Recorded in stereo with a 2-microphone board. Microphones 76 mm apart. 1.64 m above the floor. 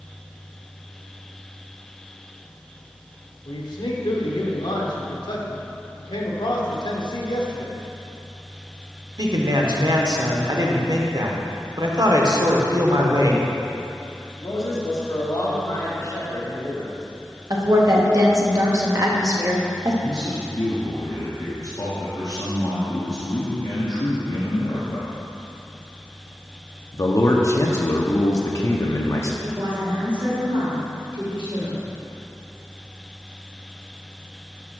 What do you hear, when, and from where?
3.5 s a man speaking: 80° left, 1.0 m
9.2 s a man speaking: 65° right (ahead or behind), 0.9 m
14.4 s a man speaking: 50° left (ahead or behind), 1.7 m
17.5 s a woman speaking: 50° right (ahead or behind), 1.0 m
20.0 s a man speaking: 50° left (ahead or behind), 0.9 m
26.9 s a man speaking: 45° left (ahead or behind), 0.6 m
29.4 s a woman speaking: 90° right, 2 m